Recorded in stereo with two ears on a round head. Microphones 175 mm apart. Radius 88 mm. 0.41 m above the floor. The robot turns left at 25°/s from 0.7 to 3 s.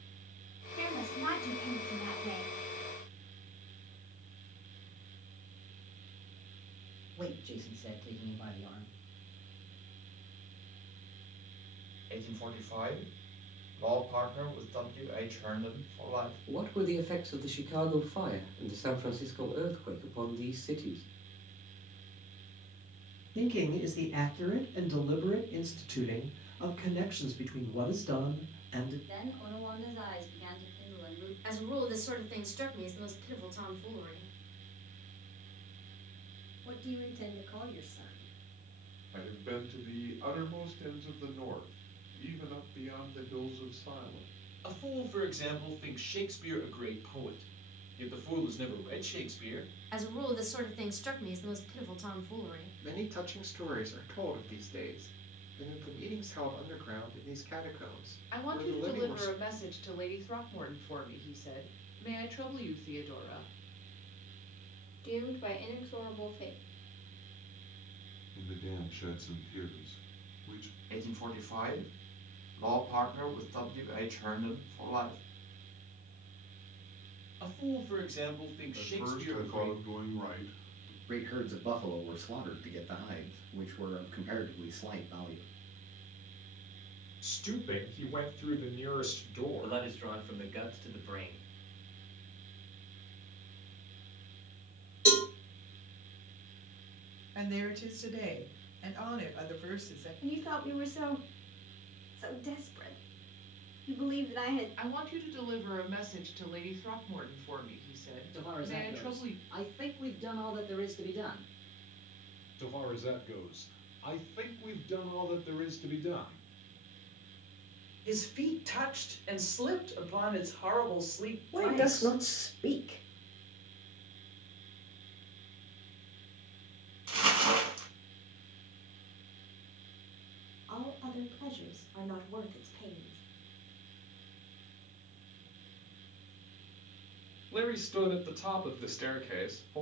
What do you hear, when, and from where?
0.8 s a woman speaking: 35° left, 1.9 m; by 2.5 s 5° right, 1.9 m
7.2 s a man speaking: 20° right (ahead or behind), 1.8 m
12.1 s a man speaking: 50° right (ahead or behind), 2 m
16.5 s a man speaking: 20° right (ahead or behind), 1.1 m
23.4 s a man speaking: 35° right (ahead or behind), 1.7 m
29.1 s a woman speaking: 35° right (ahead or behind), 2.5 m
31.4 s a woman speaking: 55° right (ahead or behind), 1.6 m
36.6 s a woman speaking: 30° right (ahead or behind), 2.0 m
39.1 s a man speaking: 50° right (ahead or behind), 1.2 m
44.6 s a man speaking: 20° right (ahead or behind), 1.3 m
49.9 s a woman speaking: centre (ahead or behind), 0.9 m
52.8 s a man speaking: 15° right (ahead or behind), 2 m
58.3 s a woman speaking: 20° left (ahead or behind), 1.1 m
65.0 s a woman speaking: 30° left (ahead or behind), 1.0 m
68.3 s a man speaking: 25° left (ahead or behind), 1.1 m
70.9 s a man speaking: 40° right (ahead or behind), 2 m
77.4 s a man speaking: 15° right (ahead or behind), 1.9 m
78.8 s a man speaking: 35° right (ahead or behind), 1.4 m
81.1 s a man speaking: 35° right (ahead or behind), 1.4 m
87.2 s a man speaking: 20° left (ahead or behind), 1.4 m
89.6 s a man speaking: 50° right (ahead or behind), 2.5 m
95.0 s a cowbell: 15° right (ahead or behind), 2 m
97.3 s a woman speaking: 60° right (ahead or behind), 1.5 m
100.2 s a woman speaking: 20° right (ahead or behind), 2 m
104.8 s a woman speaking: 45° right (ahead or behind), 1.3 m
108.3 s a man speaking: 15° right (ahead or behind), 1.3 m
112.6 s a man speaking: 35° left (ahead or behind), 0.8 m
118.0 s a woman speaking: 55° right (ahead or behind), 1.7 m
121.5 s a woman speaking: 15° left (ahead or behind), 0.8 m
127.1 s crumpling: 25° right (ahead or behind), 0.9 m
130.7 s a woman speaking: 35° right (ahead or behind), 1.8 m
137.5 s a man speaking: 5° right (ahead or behind), 1.4 m